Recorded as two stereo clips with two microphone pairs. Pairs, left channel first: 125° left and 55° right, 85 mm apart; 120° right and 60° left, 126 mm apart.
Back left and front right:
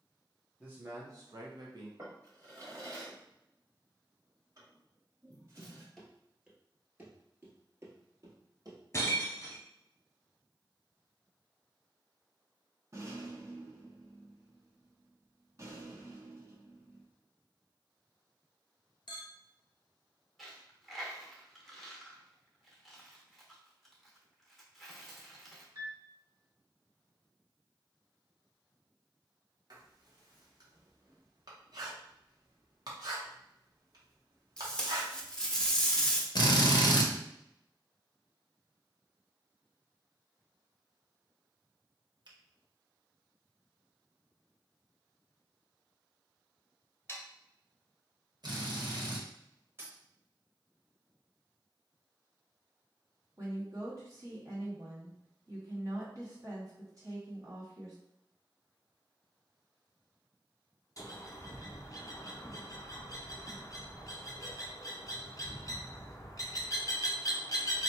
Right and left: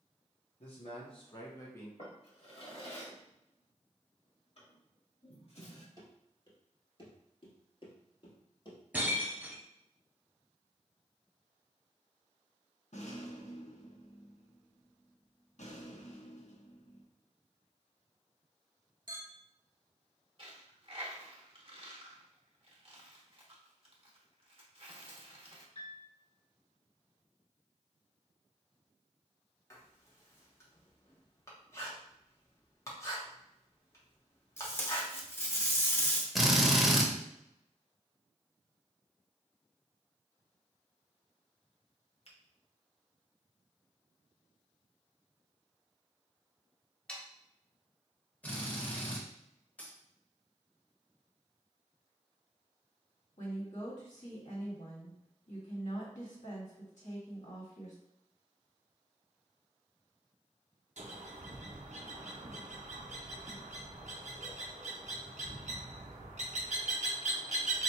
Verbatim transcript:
This man strike my pin. When you go to see anyone, you cannot dispense with taking off your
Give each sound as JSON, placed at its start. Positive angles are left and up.
{"t": 0.6, "sound": "a man speaking", "azimuth_deg": -125, "distance_m": 0.8}
{"t": 2.0, "sound": "a drawer", "azimuth_deg": -95, "distance_m": 1.4}
{"t": 6.0, "sound": "running footsteps", "azimuth_deg": -150, "distance_m": 1.3}
{"t": 8.9, "sound": "breaking glass", "azimuth_deg": 125, "distance_m": 1.2}
{"t": 12.9, "sound": "a rattle", "azimuth_deg": -105, "distance_m": 0.8}
{"t": 19.1, "sound": "a clink", "azimuth_deg": 110, "distance_m": 0.8}
{"t": 20.4, "sound": "a dropped coin", "azimuth_deg": 35, "distance_m": 0.9}
{"t": 25.8, "sound": "a piano", "azimuth_deg": -90, "distance_m": 1.2}
{"t": 29.7, "sound": "writing", "azimuth_deg": -60, "distance_m": 1.0}
{"t": 34.6, "sound": "tape being pulled", "azimuth_deg": -165, "distance_m": 0.7}
{"t": 36.4, "sound": "a drill", "azimuth_deg": 150, "distance_m": 0.6}
{"t": 42.2, "sound": "a finger snap", "azimuth_deg": -85, "distance_m": 0.8}
{"t": 47.1, "sound": "sawing", "azimuth_deg": 165, "distance_m": 0.9}
{"t": 48.4, "sound": "a drill", "azimuth_deg": -45, "distance_m": 1.2}
{"t": 49.8, "sound": "a dropped coin", "azimuth_deg": -50, "distance_m": 0.9}
{"t": 53.4, "sound": "a woman speaking", "azimuth_deg": -100, "distance_m": 1.6}
{"t": 61.0, "sound": "a bird", "azimuth_deg": 80, "distance_m": 0.7}